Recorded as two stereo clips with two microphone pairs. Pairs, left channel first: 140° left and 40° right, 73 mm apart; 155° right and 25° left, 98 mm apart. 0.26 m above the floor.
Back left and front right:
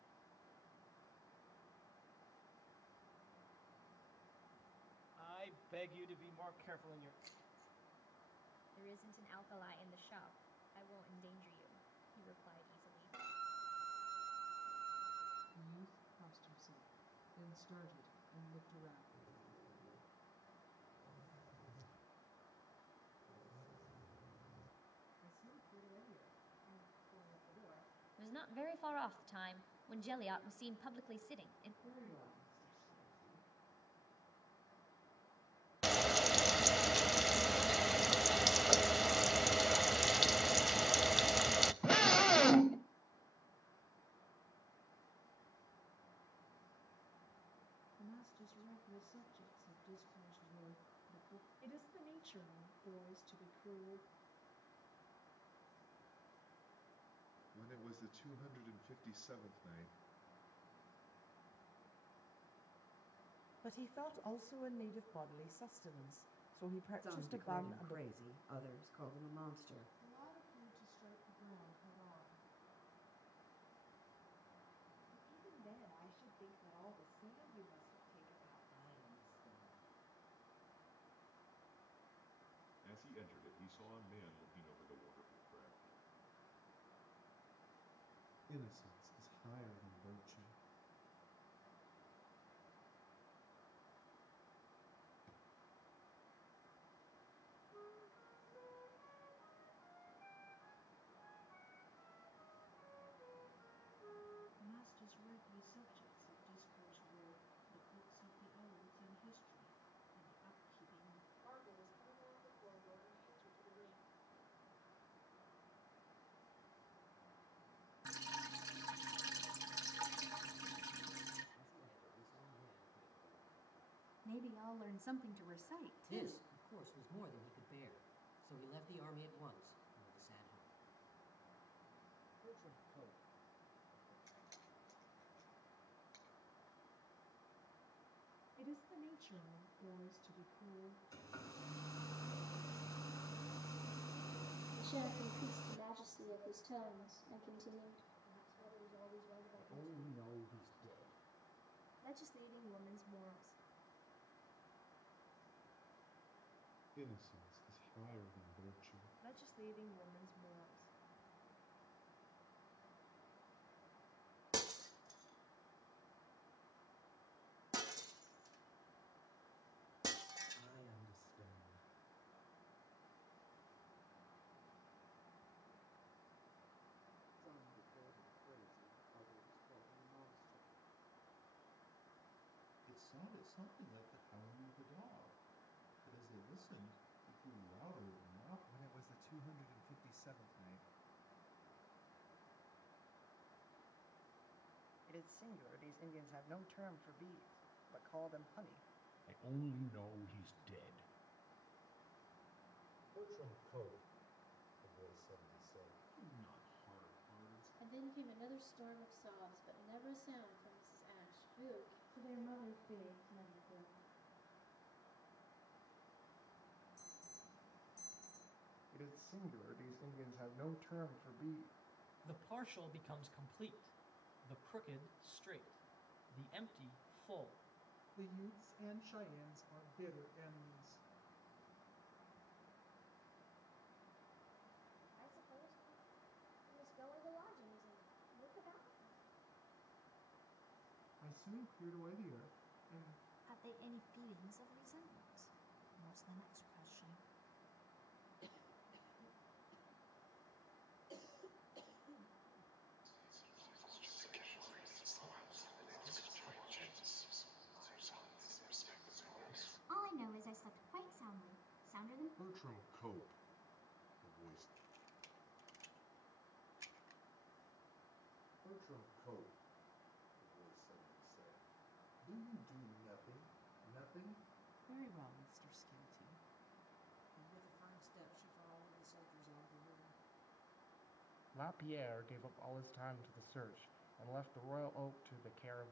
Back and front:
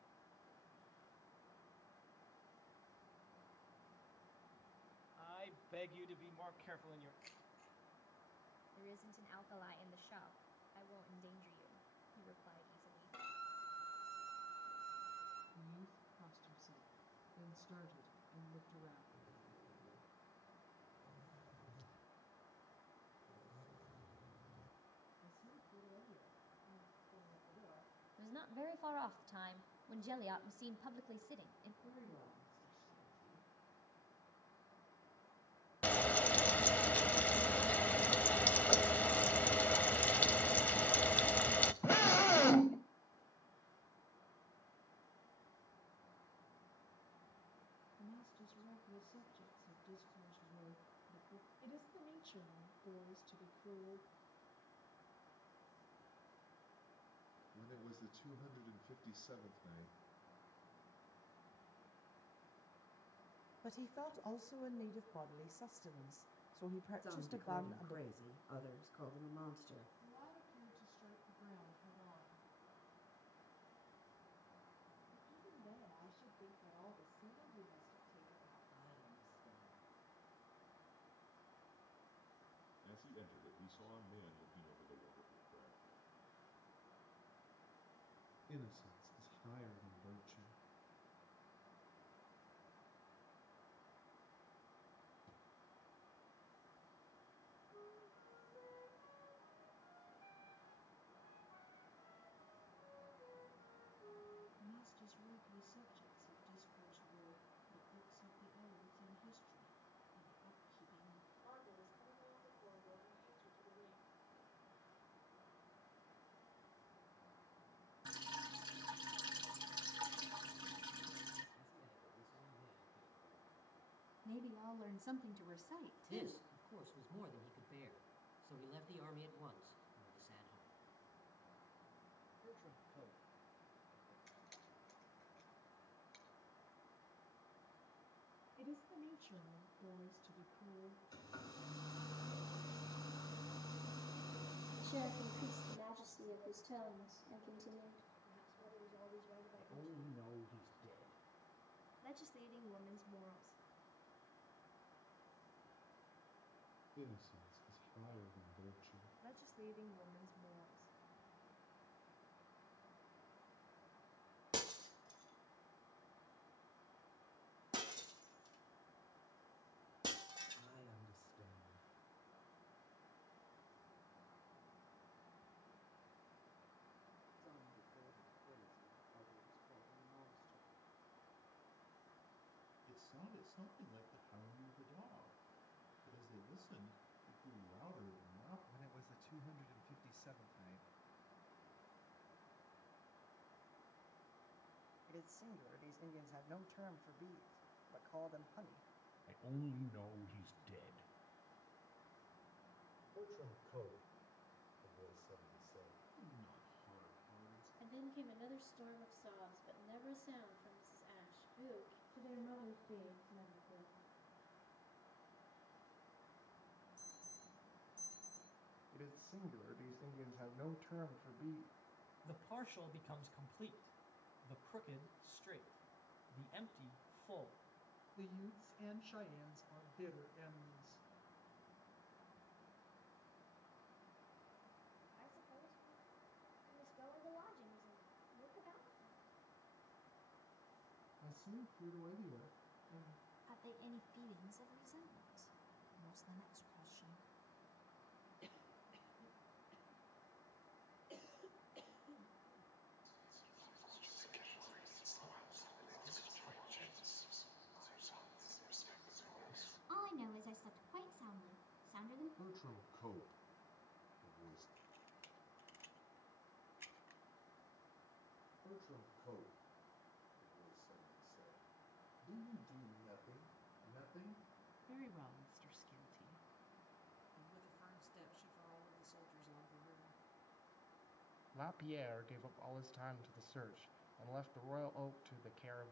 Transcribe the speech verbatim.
I beg you to be more careful in your... There isn't an alkali in the shop. I won't endanger you, he replied easily. The youth crossed himself, then started and looked around. I see a portal in here. I'm going up the door. It was not very far off the time when Jelliot was seen publicly sitting in... Very well, Mister Safety. The Master's oracular subjects have dispatched word that book... It is the nature of boys to be cruel. When it was the two hundred fifty-seventh night. But he felt also in need of bodily sustenance, so he purchased a bun and crazy. Others called him a monster. The lad appeared to strike the ground head on. But even then, I should think that all the sand you must have taken out... I understand. As he entered it, he saw a man looking over the wonderful craft. Innocence is higher than virtue. The Master's regular subjects have discoursed word that books of the old in history and the upkeeping of... Margot is coming along the corridor in answer to the ring. As he entered it, he saw a man looking over the wonderful craft. Maybe I'll learn something to recite, too. This, of course, was more than he could bear, so he left the army at once and went to sad home. Bertram Cope. It is the nature of boys to be cruel. The sheriff increased the majesty of his tones and continued. Perhaps Mother was always right about... I only know he's dead. Legislating women's morals. Innocence is higher than virtue. Legislating women's morals. I understand. Some declared him crazy, others called him a monster. It sounded something like the howling of a dog, but as they listened, it grew louder and louder. When it was the two hundred fifty-seventh night. It is singular these Indians have no term for bees, but call them honey. I only know he's dead. Bertram Cope, the voice suddenly said. I'm not hard-hearted. And then came another storm of sobs, but never a sound from Missus Ashe, who, to their mother's babes, never could. It is singular these Indians have no term for bees. The partial becomes complete, the crooked straight, the empty full. The Utes and Cheyennes are bitter enemies. I suppose we must go where the lodging is and look about them. I soon cleared away the earth and... Have they any feelings of resentment? What's the next question? All I know is I slept quite soundly, sounder than... Bertram Cope, the voice... Bertram Cope, the voice suddenly said. Do you do nothing? Nothing? Very well, Mister Skeelty. And with a firm step, she followed the soldiers along the room. LaPierre gave up all his time to the search and left the Royal Oak to the care of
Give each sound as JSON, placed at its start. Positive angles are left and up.
{"t": 5.2, "sound": "a man speaking", "azimuth_deg": 180, "distance_m": 0.9}
{"t": 7.2, "sound": "keys jangling", "azimuth_deg": -70, "distance_m": 3.0}
{"t": 8.8, "sound": "a woman speaking", "azimuth_deg": 165, "distance_m": 1.4}
{"t": 13.1, "sound": "a violin", "azimuth_deg": -95, "distance_m": 3.5}
{"t": 15.5, "sound": "a woman speaking", "azimuth_deg": -30, "distance_m": 2.5}
{"t": 19.1, "sound": "a zipper", "azimuth_deg": -70, "distance_m": 7.5}
{"t": 25.2, "sound": "a man speaking", "azimuth_deg": -115, "distance_m": 4.0}
{"t": 28.2, "sound": "a woman speaking", "azimuth_deg": 55, "distance_m": 1.3}
{"t": 31.8, "sound": "a woman speaking", "azimuth_deg": -115, "distance_m": 9.0}
{"t": 35.8, "sound": "frying", "azimuth_deg": -120, "distance_m": 0.6}
{"t": 41.8, "sound": "a scream", "azimuth_deg": -155, "distance_m": 0.9}
{"t": 48.0, "sound": "a woman speaking", "azimuth_deg": -125, "distance_m": 3.5}
{"t": 51.6, "sound": "a woman speaking", "azimuth_deg": -120, "distance_m": 3.5}
{"t": 57.5, "sound": "a man speaking", "azimuth_deg": -120, "distance_m": 3.0}
{"t": 63.6, "sound": "a woman speaking", "azimuth_deg": 170, "distance_m": 1.3}
{"t": 67.0, "sound": "a woman speaking", "azimuth_deg": -95, "distance_m": 3.0}
{"t": 70.0, "sound": "a woman speaking", "azimuth_deg": -50, "distance_m": 8.0}
{"t": 75.1, "sound": "a woman speaking", "azimuth_deg": -110, "distance_m": 5.5}
{"t": 78.7, "sound": "a man speaking", "azimuth_deg": -110, "distance_m": 6.0}
{"t": 82.8, "sound": "a man speaking", "azimuth_deg": -140, "distance_m": 2.5}
{"t": 88.5, "sound": "a man speaking", "azimuth_deg": -75, "distance_m": 4.5}
{"t": 95.3, "sound": "a drawer", "azimuth_deg": -150, "distance_m": 2.0}
{"t": 97.7, "sound": "a flute", "azimuth_deg": -140, "distance_m": 4.5}
{"t": 104.6, "sound": "a woman speaking", "azimuth_deg": -150, "distance_m": 3.5}
{"t": 111.4, "sound": "a woman speaking", "azimuth_deg": -120, "distance_m": 8.0}
{"t": 118.0, "sound": "dripping", "azimuth_deg": -10, "distance_m": 1.9}
{"t": 121.5, "sound": "a man speaking", "azimuth_deg": -80, "distance_m": 9.0}
{"t": 124.2, "sound": "a woman speaking", "azimuth_deg": -5, "distance_m": 2.0}
{"t": 126.1, "sound": "a man speaking", "azimuth_deg": 90, "distance_m": 2.0}
{"t": 132.4, "sound": "a man speaking", "azimuth_deg": -50, "distance_m": 3.5}
{"t": 134.3, "sound": "a camera shutter", "azimuth_deg": -70, "distance_m": 5.5}
{"t": 138.6, "sound": "a woman speaking", "azimuth_deg": -40, "distance_m": 2.0}
{"t": 141.1, "sound": "a hair dryer", "azimuth_deg": 165, "distance_m": 1.8}
{"t": 144.8, "sound": "a woman speaking", "azimuth_deg": -30, "distance_m": 4.5}
{"t": 148.2, "sound": "a woman speaking", "azimuth_deg": -65, "distance_m": 6.5}
{"t": 149.6, "sound": "a man speaking", "azimuth_deg": -80, "distance_m": 7.0}
{"t": 152.0, "sound": "a woman speaking", "azimuth_deg": -55, "distance_m": 2.5}
{"t": 157.0, "sound": "a man speaking", "azimuth_deg": -140, "distance_m": 6.0}
{"t": 159.2, "sound": "a woman speaking", "azimuth_deg": 75, "distance_m": 1.4}
{"t": 164.5, "sound": "breaking glass", "azimuth_deg": -15, "distance_m": 2.0}
{"t": 170.5, "sound": "a man speaking", "azimuth_deg": -25, "distance_m": 4.5}
{"t": 177.4, "sound": "a woman speaking", "azimuth_deg": -70, "distance_m": 9.0}
{"t": 182.9, "sound": "a man speaking", "azimuth_deg": -20, "distance_m": 5.0}
{"t": 188.7, "sound": "a man speaking", "azimuth_deg": 135, "distance_m": 1.2}
{"t": 195.1, "sound": "a man speaking", "azimuth_deg": 15, "distance_m": 1.1}
{"t": 199.3, "sound": "a man speaking", "azimuth_deg": 170, "distance_m": 1.3}
{"t": 203.2, "sound": "a man speaking", "azimuth_deg": -30, "distance_m": 7.5}
{"t": 206.1, "sound": "a man speaking", "azimuth_deg": -135, "distance_m": 6.5}
{"t": 207.8, "sound": "a woman speaking", "azimuth_deg": -30, "distance_m": 5.0}
{"t": 212.1, "sound": "a woman speaking", "azimuth_deg": -90, "distance_m": 4.5}
{"t": 217.0, "sound": "an alarm", "azimuth_deg": -15, "distance_m": 4.0}
{"t": 218.9, "sound": "a man speaking", "azimuth_deg": -25, "distance_m": 1.7}
{"t": 222.2, "sound": "a man speaking", "azimuth_deg": -105, "distance_m": 1.8}
{"t": 228.2, "sound": "a woman speaking", "azimuth_deg": -70, "distance_m": 3.0}
{"t": 235.1, "sound": "a woman speaking", "azimuth_deg": -75, "distance_m": 7.0}
{"t": 241.2, "sound": "a man speaking", "azimuth_deg": 25, "distance_m": 2.0}
{"t": 243.5, "sound": "a woman speaking", "azimuth_deg": -15, "distance_m": 1.5}
{"t": 248.4, "sound": "a cough", "azimuth_deg": -50, "distance_m": 4.0}
{"t": 253.1, "sound": "whispering", "azimuth_deg": -100, "distance_m": 1.6}
{"t": 259.9, "sound": "a woman speaking", "azimuth_deg": 5, "distance_m": 3.0}
{"t": 262.4, "sound": "a man speaking", "azimuth_deg": -125, "distance_m": 2.0}
{"t": 264.8, "sound": "a camera shutter", "azimuth_deg": -30, "distance_m": 1.0}
{"t": 268.6, "sound": "a man speaking", "azimuth_deg": -100, "distance_m": 8.0}
{"t": 274.9, "sound": "a woman speaking", "azimuth_deg": -50, "distance_m": 1.6}
{"t": 277.4, "sound": "a woman speaking", "azimuth_deg": -60, "distance_m": 3.5}
{"t": 281.5, "sound": "a man speaking", "azimuth_deg": 100, "distance_m": 1.1}